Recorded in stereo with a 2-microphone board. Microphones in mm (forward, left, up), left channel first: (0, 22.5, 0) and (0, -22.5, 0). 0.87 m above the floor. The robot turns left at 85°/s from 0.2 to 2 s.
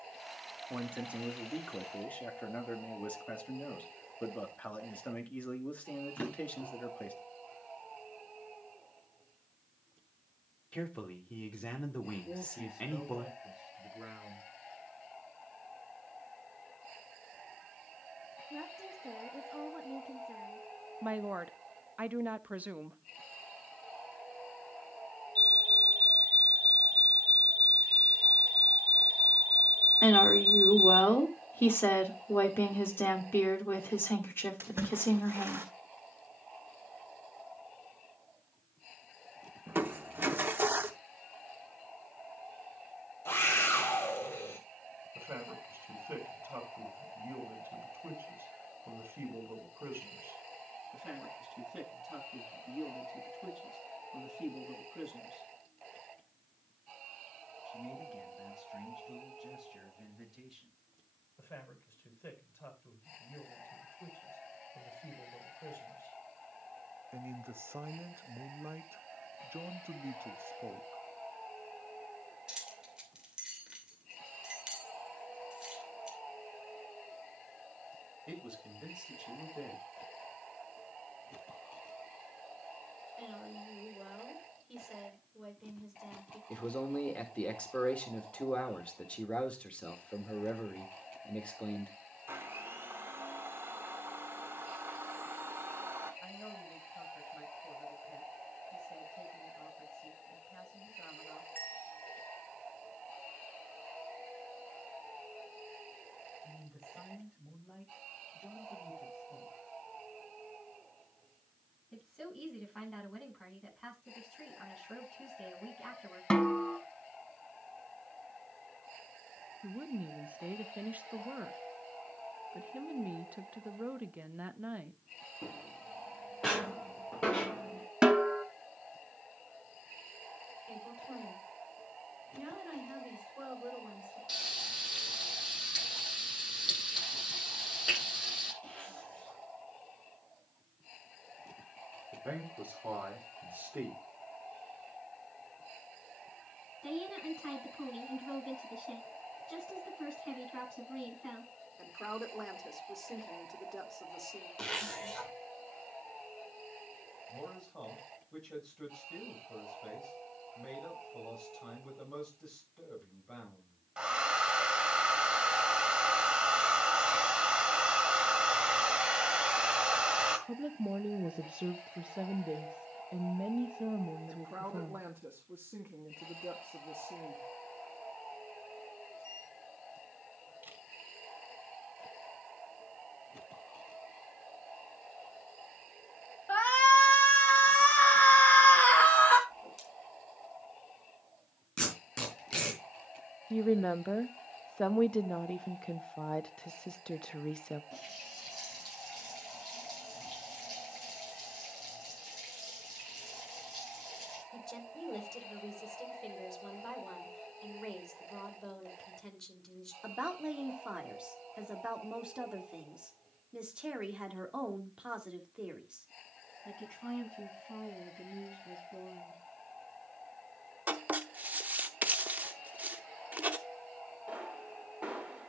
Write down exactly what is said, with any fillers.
When tempting with a decoy fish after another may whisk past her nose, but both palate and stomach easily withstand the temptations that are placed. Carefully, he examined the wings to see if any bullet to the ground. Master, sir, is all what me concerns. My lord, I do not presume. And are you well? He said, wiping his damp beard with his handkerchief and kissing her hand. The fabric was too thick, the top would yield into the twitches from the feeble little prisoners. The fabric was too thick, the top would yield into the twitches from the feeble little prisoners. She made again that strange little gesture of invitation. The fabric is too thick and tough to yield into the twitches of the feeble little prisoners. And in the silent moonlight, John Dolittle spoke. It was convinced that you were dead. And are you well? He said, wiping his damp beard. It was only at the expiration of two hours that she roused herself from her reverie and exclaimed, I know you need comfort, my poor little pet, he said, taking the offered seat and passing his arm around. And in the silent moonlight, John Dolittle spoke. It's so easy to find out a wedding party that passed through the street on a Shrove Tuesday a week afterward. He wouldn't even stay to finish the work, but him and me took to the road again that night. April twentieth. Now that I have these twelve little ones to The bank was high and steep. Diana untied the pony and drove into the shed, just as the first heavy drops of rain fell. And proud Atlantis was sinking into the depths of the sea. Nora's heart, which had stood still for a space, made up for lost time with the most disturbing bound. Public mourning was observed for seven days, and many ceremonies were performed. And proud Atlantis was sinking into the depths of the sea. You remember, some we did not even confide to Sister Teresa. He gently lifted her resisting fingers one by one and raised the broad bone of contention to his... About laying fires, as about most other things, Miss Terry had her own positive theories. Like a triumphing fire, the news was born.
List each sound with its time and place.
0.7 s a man speaking: 110° right, 1.7 m; by 7.2 s 140° left, 1.7 m
6.2 s a drawer: 45° left (ahead or behind), 2.5 m
10.7 s a man speaking: 30° left (ahead or behind), 2.5 m
12.2 s a man speaking: 5° right (ahead or behind), 7 m
18.5 s a woman speaking: 5° right (ahead or behind), 1.1 m
21.0 s a woman speaking: 40° right (ahead or behind), 0.6 m
25.4 s a fire alarm: 35° left (ahead or behind), 1.6 m
30.0 s a woman speaking: 65° left (ahead or behind), 2 m
34.6 s a splash: 80° right, 3 m
39.7 s crushing: 55° right (ahead or behind), 0.9 m
43.2 s a scream: 75° left (ahead or behind), 2.5 m
45.1 s a man speaking: 70° right (ahead or behind), 3 m
50.9 s a man speaking: 5° right (ahead or behind), 6.5 m
57.6 s a man speaking: centre (ahead or behind), 7 m
61.4 s a man speaking: 70° left (ahead or behind), 3 m
67.1 s a man speaking: 65° right (ahead or behind), 0.7 m
72.5 s keys jangling: 20° right (ahead or behind), 2.5 m
78.3 s a man speaking: 20° right (ahead or behind), 4 m
83.2 s a woman speaking: 5° right (ahead or behind), 3.5 m
86.5 s a man speaking: 30° left (ahead or behind), 1.7 m
92.3 s a blender: 70° right (ahead or behind), 2.5 m
96.2 s a woman speaking: 15° left (ahead or behind), 5 m
101.5 s a bell: 50° left (ahead or behind), 2 m
106.4 s a man speaking: 5° left (ahead or behind), 6 m
111.9 s a woman speaking: 10° left (ahead or behind), 7.5 m
116.3 s a snare drum: 20° left (ahead or behind), 1.0 m
119.6 s a woman speaking: 40° right (ahead or behind), 0.8 m
125.4 s footsteps: 5° right (ahead or behind), 5 m; by 127.8 s 35° left (ahead or behind), 3.5 m
128.0 s a snare drum: 20° right (ahead or behind), 1.1 m
130.7 s a woman speaking: 30° right (ahead or behind), 4 m
134.3 s frying: centre (ahead or behind), 7 m
138.6 s a zipper: 25° left (ahead or behind), 8 m
142.1 s a man speaking: 35° right (ahead or behind), 3 m
146.8 s a woman speaking: 15° left (ahead or behind), 7 m
151.8 s a woman speaking: 5° left (ahead or behind), 2 m
154.6 s a zipper: 15° left (ahead or behind), 2.5 m
157.3 s a man speaking: 15° left (ahead or behind), 5 m
164.0 s a hair dryer: 20° right (ahead or behind), 1.5 m
170.5 s a woman speaking: 30° right (ahead or behind), 0.9 m
174.3 s a woman speaking: 60° right (ahead or behind), 1.6 m
179.2 s a sliding door: 70° left (ahead or behind), 1.7 m
180.6 s a camera shutter: 55° right (ahead or behind), 3 m
186.5 s a shout: 50° left (ahead or behind), 3 m
189.5 s a whoosh: centre (ahead or behind), 4.5 m
191.8 s tape being pulled: 20° left (ahead or behind), 4 m
193.5 s a woman speaking: 20° left (ahead or behind), 0.6 m
197.9 s a running tap: 10° left (ahead or behind), 6 m
204.5 s a woman speaking: 10° left (ahead or behind), 2.5 m
210.0 s a woman speaking: 25° right (ahead or behind), 2 m
216.7 s a woman speaking: 20° left (ahead or behind), 7 m
220.9 s writing: 45° right (ahead or behind), 0.7 m
224.3 s a pop: 30° right (ahead or behind), 3.5 m